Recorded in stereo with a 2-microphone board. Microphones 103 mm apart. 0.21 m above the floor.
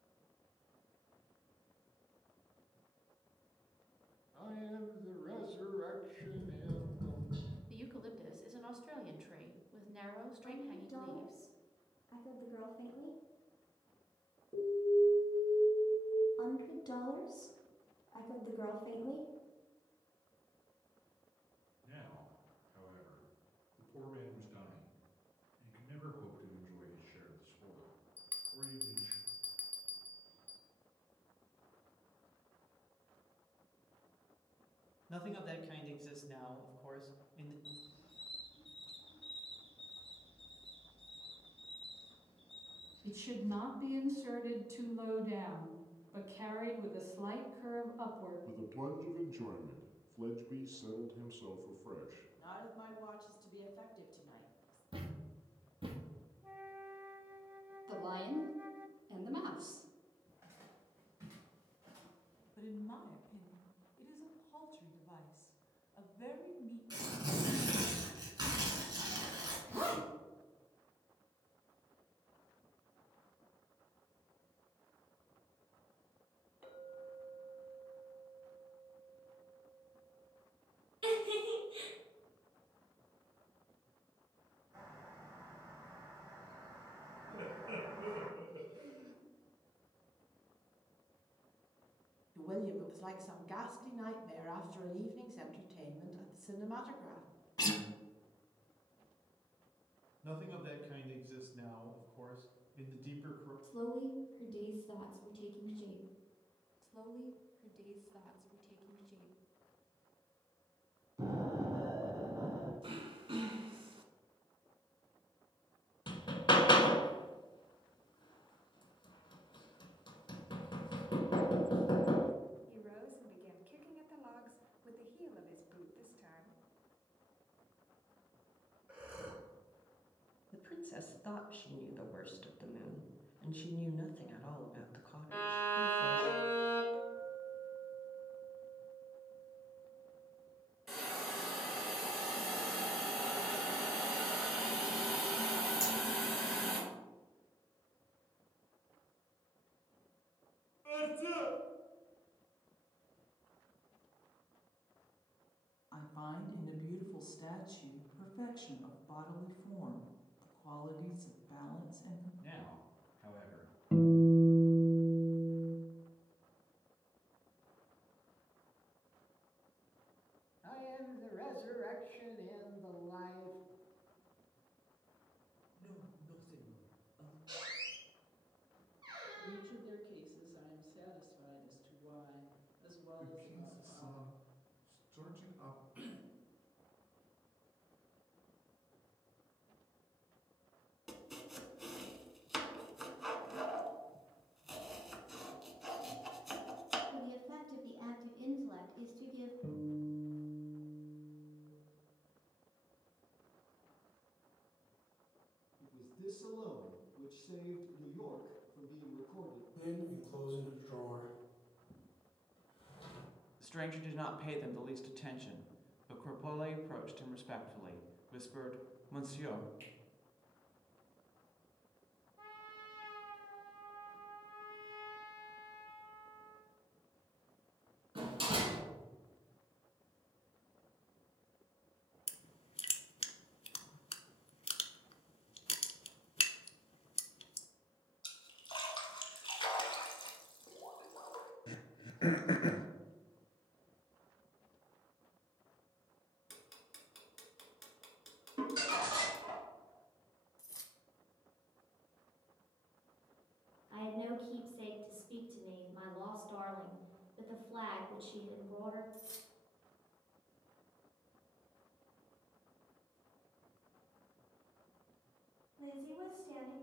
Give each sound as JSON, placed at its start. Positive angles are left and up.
{"t": 4.3, "sound": "a man speaking", "side_deg": 0, "distance_m": 1.6}
{"t": 6.2, "sound": "tapping", "side_deg": -50, "distance_m": 1.7}
{"t": 7.7, "sound": "a woman speaking", "side_deg": -5, "distance_m": 1.2}
{"t": 10.4, "sound": "a woman speaking", "side_deg": 35, "distance_m": 2.0}
{"t": 14.5, "sound": "an alarm", "side_deg": 0, "distance_m": 2.5}
{"t": 16.4, "sound": "a woman speaking", "side_deg": 40, "distance_m": 2.0}
{"t": 21.8, "sound": "a man speaking", "side_deg": -25, "distance_m": 3.0}
{"t": 28.2, "sound": "a bell", "side_deg": 20, "distance_m": 0.8}
{"t": 35.1, "sound": "a man speaking", "side_deg": 5, "distance_m": 1.3}
{"t": 37.6, "sound": "a squeak", "side_deg": 75, "distance_m": 1.6}
{"t": 43.0, "sound": "a woman speaking", "side_deg": -30, "distance_m": 1.4}
{"t": 48.5, "sound": "a man speaking", "side_deg": -35, "distance_m": 1.1}
{"t": 52.4, "sound": "a woman speaking", "side_deg": 45, "distance_m": 1.7}
{"t": 54.9, "sound": "a thud", "side_deg": -55, "distance_m": 1.6}
{"t": 56.4, "sound": "a flute", "side_deg": -15, "distance_m": 0.5}
{"t": 57.9, "sound": "a woman speaking", "side_deg": -45, "distance_m": 1.5}
{"t": 60.3, "sound": "footsteps", "side_deg": -25, "distance_m": 3.0}
{"t": 62.6, "sound": "a woman speaking", "side_deg": 25, "distance_m": 1.1}
{"t": 66.9, "sound": "tearing paper", "side_deg": -40, "distance_m": 2.5}
{"t": 69.7, "sound": "a zipper", "side_deg": -25, "distance_m": 2.5}
{"t": 76.6, "sound": "a clink", "side_deg": -20, "distance_m": 3.0}
{"t": 81.0, "sound": "a giggle", "side_deg": -55, "distance_m": 2.5}
{"t": 84.7, "sound": "a bird", "side_deg": -30, "distance_m": 3.0}
{"t": 87.3, "sound": "laughter", "side_deg": -45, "distance_m": 2.5}
{"t": 92.3, "sound": "a woman speaking", "side_deg": -5, "distance_m": 1.8}
{"t": 97.6, "sound": "a guitar", "side_deg": 40, "distance_m": 0.9}
{"t": 100.2, "sound": "a man speaking", "side_deg": -20, "distance_m": 1.4}
{"t": 103.6, "sound": "a woman speaking", "side_deg": 50, "distance_m": 1.6}
{"t": 106.8, "sound": "a woman speaking", "side_deg": 0, "distance_m": 1.0}
{"t": 111.2, "sound": "an explosion", "side_deg": -35, "distance_m": 1.0}
{"t": 112.8, "sound": "throat clearing", "side_deg": -60, "distance_m": 0.8}
{"t": 116.1, "sound": "hammering", "side_deg": 50, "distance_m": 0.6}
{"t": 122.7, "sound": "a woman speaking", "side_deg": -15, "distance_m": 1.1}
{"t": 128.9, "sound": "breathing", "side_deg": -15, "distance_m": 3.0}
{"t": 130.5, "sound": "a woman speaking", "side_deg": 15, "distance_m": 1.1}
{"t": 135.3, "sound": "a violin", "side_deg": 20, "distance_m": 1.2}
{"t": 136.9, "sound": "a clink", "side_deg": -50, "distance_m": 1.4}
{"t": 140.9, "sound": "a hiss", "side_deg": -5, "distance_m": 3.0}
{"t": 145.8, "sound": "scissors", "side_deg": -5, "distance_m": 2.0}
{"t": 150.8, "sound": "a scream", "side_deg": 20, "distance_m": 1.8}
{"t": 155.9, "sound": "a woman speaking", "side_deg": 45, "distance_m": 1.4}
{"t": 162.4, "sound": "a man speaking", "side_deg": 20, "distance_m": 1.0}
{"t": 163.9, "sound": "a guitar", "side_deg": -10, "distance_m": 1.1}
{"t": 170.6, "sound": "a man speaking", "side_deg": 20, "distance_m": 1.2}
{"t": 175.8, "sound": "a woman speaking", "side_deg": 20, "distance_m": 2.5}
{"t": 177.5, "sound": "a squeak", "side_deg": -45, "distance_m": 1.7}
{"t": 179.4, "sound": "a woman speaking", "side_deg": -50, "distance_m": 2.0}
{"t": 183.2, "sound": "a man speaking", "side_deg": -20, "distance_m": 3.0}
{"t": 185.9, "sound": "throat clearing", "side_deg": -15, "distance_m": 1.3}
{"t": 191.1, "sound": "chopping", "side_deg": 0, "distance_m": 0.9}
{"t": 197.1, "sound": "a woman speaking", "side_deg": -40, "distance_m": 1.9}
{"t": 199.6, "sound": "a guitar", "side_deg": 55, "distance_m": 2.0}
{"t": 205.8, "sound": "a man speaking", "side_deg": 45, "distance_m": 1.7}
{"t": 209.8, "sound": "a drawer", "side_deg": 60, "distance_m": 2.0}
{"t": 213.6, "sound": "a woman speaking", "side_deg": 5, "distance_m": 1.0}
{"t": 219.8, "sound": "a finger snap", "side_deg": -25, "distance_m": 3.5}
{"t": 222.4, "sound": "a trumpet", "side_deg": -40, "distance_m": 2.0}
{"t": 228.2, "sound": "a door slam", "side_deg": -55, "distance_m": 1.6}
{"t": 232.3, "sound": "crushing", "side_deg": 75, "distance_m": 0.5}
{"t": 238.2, "sound": "a splash", "side_deg": 50, "distance_m": 1.0}
{"t": 241.7, "sound": "throat clearing", "side_deg": 55, "distance_m": 0.6}
{"t": 246.5, "sound": "ticking", "side_deg": 0, "distance_m": 1.9}
{"t": 248.6, "sound": "crumpling", "side_deg": -45, "distance_m": 3.0}
{"t": 250.6, "sound": "keys jangling", "side_deg": 40, "distance_m": 0.9}
{"t": 253.9, "sound": "a woman speaking", "side_deg": -55, "distance_m": 3.0}
{"t": 259.1, "sound": "keys jangling", "side_deg": 35, "distance_m": 1.9}
{"t": 265.8, "sound": "a woman speaking", "side_deg": -40, "distance_m": 2.5}